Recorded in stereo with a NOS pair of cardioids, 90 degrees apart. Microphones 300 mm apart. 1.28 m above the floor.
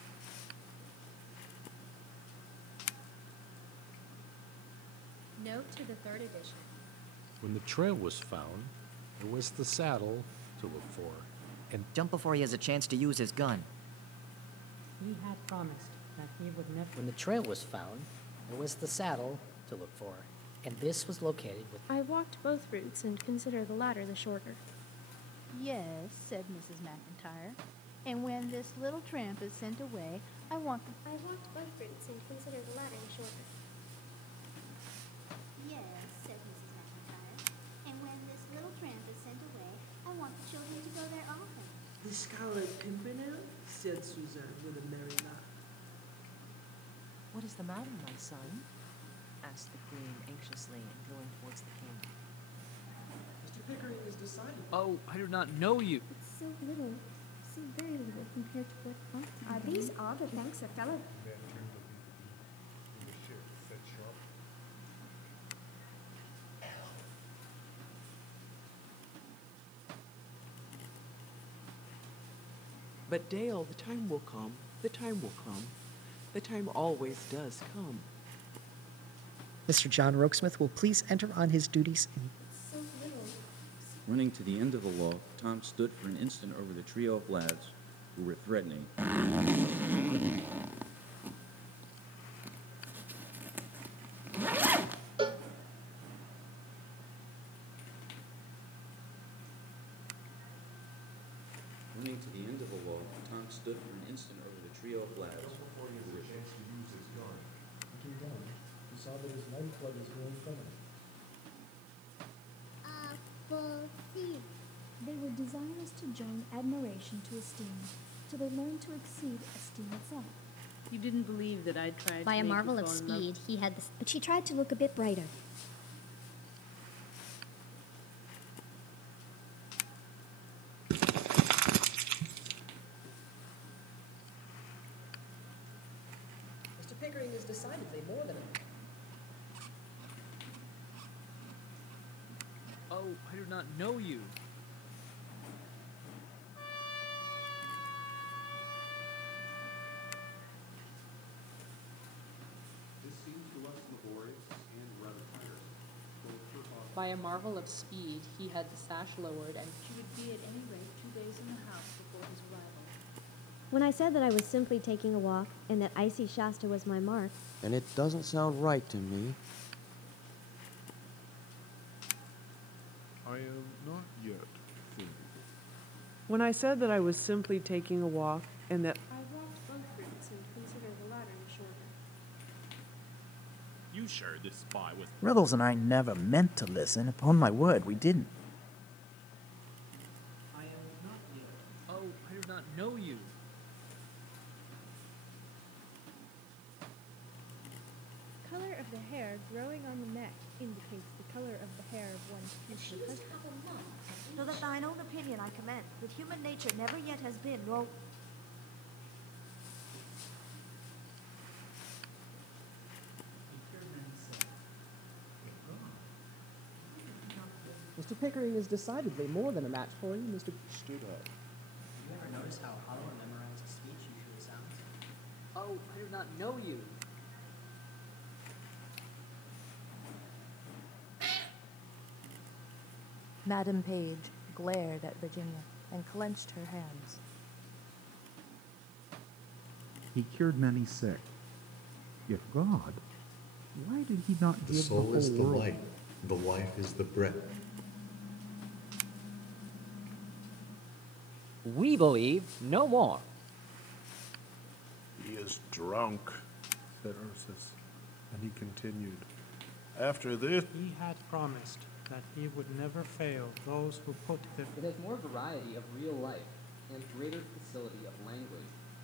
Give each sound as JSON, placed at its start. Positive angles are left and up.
{"t": 5.4, "sound": "a woman speaking", "azimuth_deg": -65, "distance_m": 2.0}
{"t": 7.4, "sound": "a man speaking", "azimuth_deg": -65, "distance_m": 0.6}
{"t": 11.9, "sound": "a man speaking", "azimuth_deg": -55, "distance_m": 0.8}
{"t": 15.0, "sound": "a man speaking", "azimuth_deg": -65, "distance_m": 1.6}
{"t": 17.0, "sound": "a man speaking", "azimuth_deg": 0, "distance_m": 1.8}
{"t": 21.9, "sound": "a woman speaking", "azimuth_deg": 35, "distance_m": 0.9}
{"t": 25.5, "sound": "a woman speaking", "azimuth_deg": 5, "distance_m": 1.2}
{"t": 31.1, "sound": "a woman speaking", "azimuth_deg": 30, "distance_m": 4.0}
{"t": 35.6, "sound": "a woman speaking", "azimuth_deg": -65, "distance_m": 3.5}
{"t": 42.0, "sound": "a woman speaking", "azimuth_deg": -40, "distance_m": 3.5}
{"t": 47.3, "sound": "a woman speaking", "azimuth_deg": 0, "distance_m": 2.0}
{"t": 53.4, "sound": "a man speaking", "azimuth_deg": 50, "distance_m": 8.5}
{"t": 54.7, "sound": "a man speaking", "azimuth_deg": 70, "distance_m": 0.7}
{"t": 56.1, "sound": "a woman speaking", "azimuth_deg": 30, "distance_m": 2.0}
{"t": 59.5, "sound": "a woman speaking", "azimuth_deg": 50, "distance_m": 2.5}
{"t": 61.1, "sound": "a man speaking", "azimuth_deg": 40, "distance_m": 5.0}
{"t": 66.6, "sound": "whispering", "azimuth_deg": 25, "distance_m": 9.5}
{"t": 73.1, "sound": "a woman speaking", "azimuth_deg": 0, "distance_m": 1.5}
{"t": 79.7, "sound": "a man speaking", "azimuth_deg": -40, "distance_m": 0.6}
{"t": 82.4, "sound": "a woman speaking", "azimuth_deg": 40, "distance_m": 7.0}
{"t": 84.1, "sound": "a man speaking", "azimuth_deg": -40, "distance_m": 1.1}
{"t": 89.0, "sound": "a zipper", "azimuth_deg": -5, "distance_m": 2.0}
{"t": 95.2, "sound": "a cowbell", "azimuth_deg": -15, "distance_m": 1.9}
{"t": 101.9, "sound": "a man speaking", "azimuth_deg": -35, "distance_m": 4.0}
{"t": 105.4, "sound": "a man speaking", "azimuth_deg": -70, "distance_m": 7.0}
{"t": 107.9, "sound": "a man speaking", "azimuth_deg": 20, "distance_m": 5.0}
{"t": 112.8, "sound": "singing", "azimuth_deg": 45, "distance_m": 1.5}
{"t": 115.0, "sound": "a woman speaking", "azimuth_deg": 0, "distance_m": 2.0}
{"t": 120.9, "sound": "a woman speaking", "azimuth_deg": 40, "distance_m": 1.8}
{"t": 122.2, "sound": "a woman speaking", "azimuth_deg": 40, "distance_m": 1.2}
{"t": 124.0, "sound": "a woman speaking", "azimuth_deg": 25, "distance_m": 1.0}
{"t": 130.9, "sound": "crumpling", "azimuth_deg": -65, "distance_m": 0.9}
{"t": 136.8, "sound": "a man speaking", "azimuth_deg": 30, "distance_m": 5.0}
{"t": 138.5, "sound": "a squeak", "azimuth_deg": -60, "distance_m": 1.4}
{"t": 142.9, "sound": "a man speaking", "azimuth_deg": 40, "distance_m": 0.7}
{"t": 146.6, "sound": "a trumpet", "azimuth_deg": 15, "distance_m": 8.5}
{"t": 153.0, "sound": "a man speaking", "azimuth_deg": 70, "distance_m": 3.5}
{"t": 156.9, "sound": "a woman speaking", "azimuth_deg": -15, "distance_m": 3.0}
{"t": 159.8, "sound": "a woman speaking", "azimuth_deg": 50, "distance_m": 4.0}
{"t": 163.7, "sound": "a woman speaking", "azimuth_deg": 55, "distance_m": 0.6}
{"t": 167.6, "sound": "a man speaking", "azimuth_deg": 10, "distance_m": 0.6}
{"t": 173.2, "sound": "a man speaking", "azimuth_deg": 45, "distance_m": 1.2}
{"t": 176.3, "sound": "a woman speaking", "azimuth_deg": -5, "distance_m": 0.8}
{"t": 179.1, "sound": "a woman speaking", "azimuth_deg": 35, "distance_m": 4.0}
{"t": 183.9, "sound": "a man speaking", "azimuth_deg": -50, "distance_m": 1.0}
{"t": 185.2, "sound": "a man speaking", "azimuth_deg": 10, "distance_m": 0.6}
{"t": 190.5, "sound": "a man speaking", "azimuth_deg": -60, "distance_m": 8.0}
{"t": 191.9, "sound": "a man speaking", "azimuth_deg": -40, "distance_m": 1.9}
{"t": 198.4, "sound": "a woman speaking", "azimuth_deg": -30, "distance_m": 0.8}
{"t": 202.7, "sound": "a woman speaking", "azimuth_deg": -35, "distance_m": 7.5}
{"t": 204.4, "sound": "a woman speaking", "azimuth_deg": -70, "distance_m": 2.5}
{"t": 206.9, "sound": "a clap", "azimuth_deg": 30, "distance_m": 2.5}
{"t": 213.5, "sound": "a man speaking", "azimuth_deg": -65, "distance_m": 5.0}
{"t": 218.0, "sound": "a man speaking", "azimuth_deg": -10, "distance_m": 1.1}
{"t": 220.6, "sound": "a man speaking", "azimuth_deg": -25, "distance_m": 1.9}
{"t": 222.0, "sound": "a man speaking", "azimuth_deg": 65, "distance_m": 8.5}
{"t": 225.6, "sound": "a man speaking", "azimuth_deg": 10, "distance_m": 4.0}
{"t": 231.2, "sound": "a cat meowing", "azimuth_deg": -55, "distance_m": 1.8}
{"t": 233.4, "sound": "a woman speaking", "azimuth_deg": 10, "distance_m": 0.8}
{"t": 240.2, "sound": "a man speaking", "azimuth_deg": -50, "distance_m": 0.9}
{"t": 244.6, "sound": "a man speaking", "azimuth_deg": 30, "distance_m": 5.0}
{"t": 247.4, "sound": "typing on a keyboard", "azimuth_deg": 30, "distance_m": 6.0}
{"t": 251.7, "sound": "a man speaking", "azimuth_deg": -20, "distance_m": 0.5}
{"t": 255.2, "sound": "a man speaking", "azimuth_deg": 5, "distance_m": 1.6}
{"t": 260.7, "sound": "a man speaking", "azimuth_deg": 60, "distance_m": 1.7}
{"t": 264.8, "sound": "a man speaking", "azimuth_deg": 15, "distance_m": 3.0}